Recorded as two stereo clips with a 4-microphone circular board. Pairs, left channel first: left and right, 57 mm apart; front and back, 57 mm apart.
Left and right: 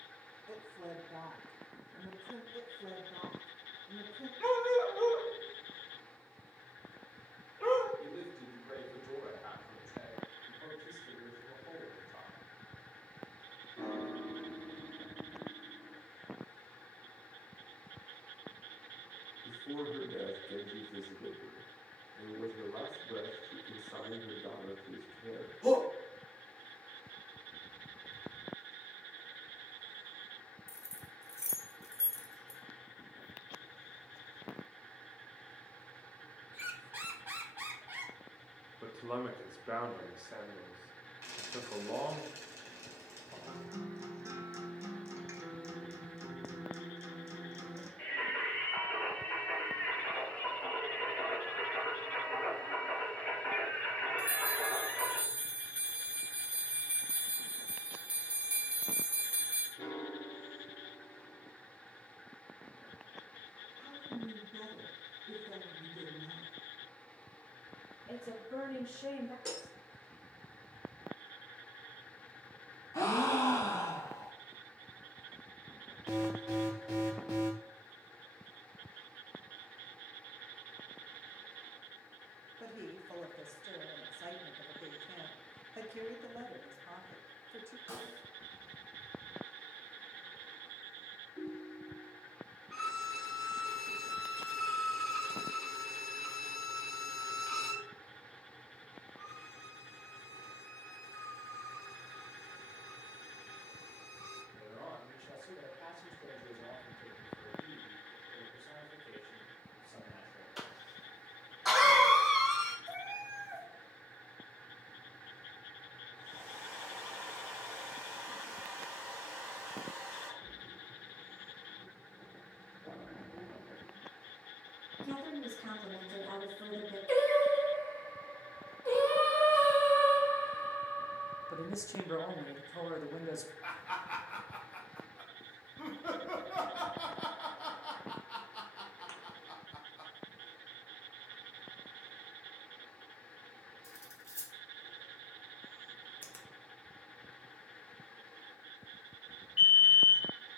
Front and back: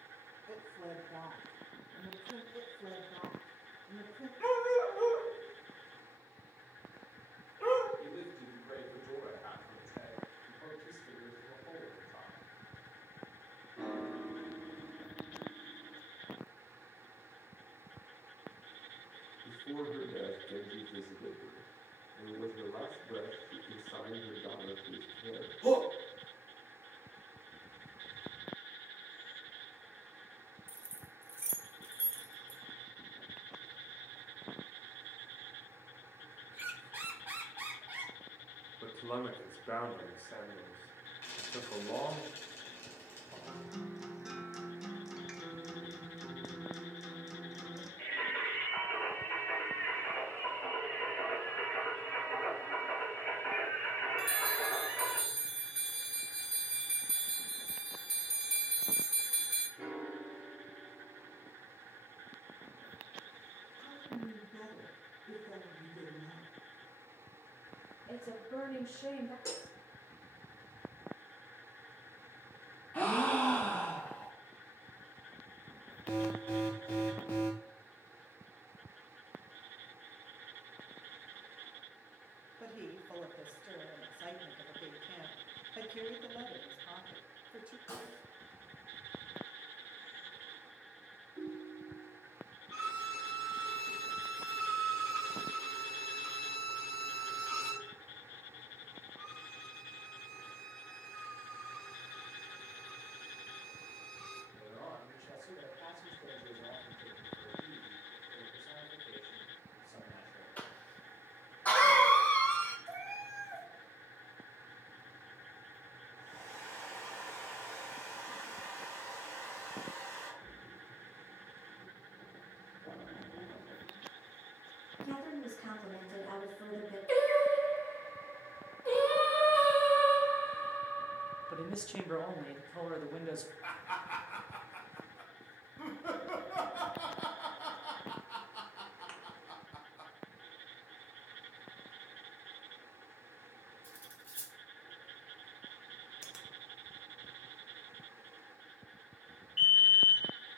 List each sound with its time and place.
0.5 s a woman speaking: 135° right, 0.6 m
2.5 s a woman speaking: 175° right, 0.9 m
4.4 s a dog barking: 30° left, 0.7 m
8.0 s a man speaking: straight ahead, 1.9 m
13.8 s a piano: 110° left, 0.9 m
19.4 s a man speaking: straight ahead, 1.5 m
25.6 s a shout: 10° right, 1.7 m
30.7 s keys jangling: 125° left, 0.6 m
36.5 s a squeak: 135° right, 0.6 m
38.8 s a man speaking: 30° right, 0.5 m
41.2 s frying: 40° right, 1.6 m
43.5 s a guitar: 105° right, 0.5 m
48.0 s singing: 40° left, 1.4 m
54.2 s a bell: 110° right, 1.0 m
59.8 s a piano: 115° left, 0.8 m
63.8 s a woman speaking: 50° right, 1.5 m
68.1 s a woman speaking: 15° left, 1.7 m
69.5 s breaking glass: 10° left, 1.4 m
72.9 s a gasp: 55° left, 0.7 m
76.1 s an alarm: 10° right, 1.9 m
82.6 s a woman speaking: 120° right, 0.6 m
87.9 s a snare drum: 40° right, 2.0 m
91.4 s a ringtone: 160° right, 1.0 m
92.7 s a violin: straight behind, 0.8 m
99.2 s a violin: 70° left, 0.9 m
104.5 s a man speaking: 10° left, 1.6 m
110.6 s a cough: 5° right, 0.5 m
112.9 s a cat meowing: 150° right, 1.1 m
116.2 s a hair dryer: 35° right, 2.5 m
120.4 s a splash: 10° right, 1.4 m
125.0 s a woman speaking: 20° right, 1.5 m
127.1 s singing: 45° left, 0.9 m
131.5 s a man speaking: 70° left, 0.6 m
133.6 s laughter: 30° left, 0.9 m
139.1 s a thud: 65° left, 0.7 m
143.8 s cutlery clinking: 50° left, 0.7 m
146.2 s a finger snap: 115° left, 0.6 m
149.6 s a fire alarm: 120° right, 1.3 m